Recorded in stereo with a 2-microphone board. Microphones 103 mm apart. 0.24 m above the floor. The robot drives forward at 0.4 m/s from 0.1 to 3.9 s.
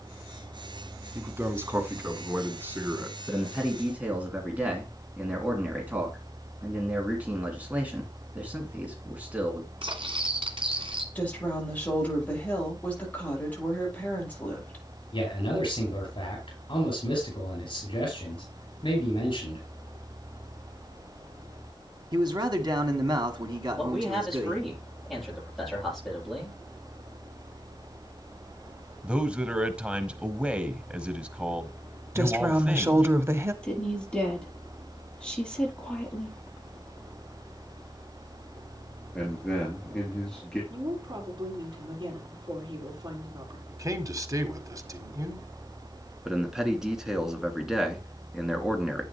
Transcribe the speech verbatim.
He put down his coffee cup and lighted a cigarette. But in the petty details of every day, in their ordinary talk, and in their routine legislation, their sympathies were still... Just round the shoulder of the hill was the cottage where her parents lived. Yet another singular fact, almost mystical in its suggestions, may be mentioned. He was rather down in the mouth when he got home to his goody. What we have is free, answered the professor hospitably. Those that are at times away, as it is called, just round the shoulder of the hill. Sydney's dead, she said quietly. And then, in his gait... You will probably meet him again before he will find another. Came to stay with us, didn't you? But in the petty details of every day, in their ordinary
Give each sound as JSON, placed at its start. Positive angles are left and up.
{"t": 1.1, "sound": "a man speaking", "side_deg": -25, "distance_m": 2.5}
{"t": 3.3, "sound": "a man speaking", "side_deg": -15, "distance_m": 2.0}
{"t": 9.8, "sound": "cutlery clinking", "side_deg": -60, "distance_m": 1.5}
{"t": 11.2, "sound": "a woman speaking", "side_deg": 15, "distance_m": 8.0}
{"t": 15.1, "sound": "a man speaking", "side_deg": 55, "distance_m": 5.5}
{"t": 22.1, "sound": "a man speaking", "side_deg": -45, "distance_m": 2.0}
{"t": 23.8, "sound": "a man speaking", "side_deg": 5, "distance_m": 8.0}
{"t": 29.0, "sound": "a man speaking", "side_deg": -10, "distance_m": 1.1}
{"t": 32.1, "sound": "a woman speaking", "side_deg": -25, "distance_m": 1.0}
{"t": 33.6, "sound": "a woman speaking", "side_deg": 10, "distance_m": 5.0}
{"t": 39.1, "sound": "a man speaking", "side_deg": 10, "distance_m": 3.5}
{"t": 40.7, "sound": "a woman speaking", "side_deg": -45, "distance_m": 6.0}
{"t": 43.7, "sound": "a man speaking", "side_deg": -35, "distance_m": 1.4}
{"t": 46.2, "sound": "a man speaking", "side_deg": -5, "distance_m": 2.5}